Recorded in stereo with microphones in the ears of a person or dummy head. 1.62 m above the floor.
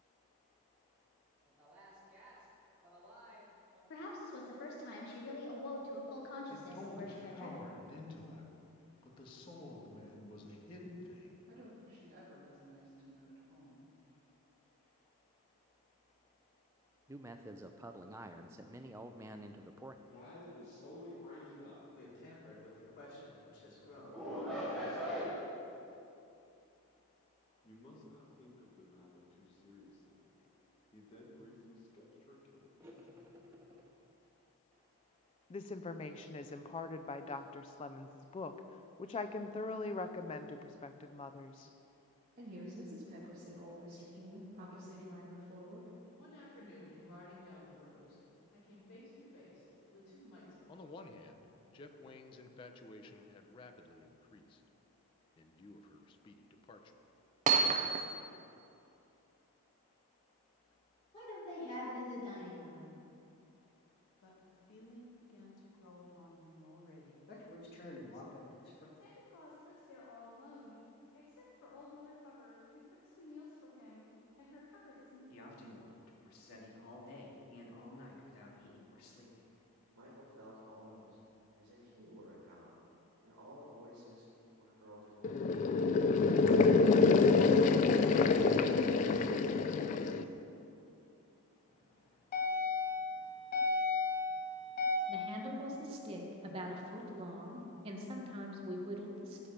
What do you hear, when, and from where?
1.4 s a woman speaking: 10° right (ahead or behind), 5 m
3.9 s a woman speaking: 55° left (ahead or behind), 1.6 m
6.5 s a man speaking: 25° left (ahead or behind), 2.0 m
11.5 s a woman speaking: 40° right (ahead or behind), 4 m
17.1 s a man speaking: 15° right (ahead or behind), 0.5 m
20.1 s a man speaking: 40° left (ahead or behind), 4.5 m
21.9 s a man speaking: 60° left (ahead or behind), 4 m
24.1 s a shout: centre (ahead or behind), 1.5 m
27.6 s a man speaking: 30° left (ahead or behind), 1.8 m
32.8 s cutlery clinking: 15° right (ahead or behind), 1.3 m
35.5 s a woman speaking: 25° left (ahead or behind), 0.6 m
42.4 s a woman speaking: 40° right (ahead or behind), 2.5 m
46.2 s a woman speaking: 65° left (ahead or behind), 5 m
50.7 s a man speaking: 30° left (ahead or behind), 0.9 m
57.5 s hammering: 40° right (ahead or behind), 0.6 m
61.1 s a woman speaking: 30° left (ahead or behind), 4 m
64.2 s a woman speaking: 70° left (ahead or behind), 2.5 m
67.3 s a man speaking: 45° left (ahead or behind), 2.5 m
69.0 s a woman speaking: 70° left (ahead or behind), 2.0 m
75.3 s a man speaking: 50° left (ahead or behind), 3 m
79.9 s a man speaking: 70° right (ahead or behind), 3 m
85.2 s boiling: 40° left (ahead or behind), 0.5 m
91.7 s a bell: 45° left (ahead or behind), 2.5 m
95.1 s a woman speaking: 25° right (ahead or behind), 1.7 m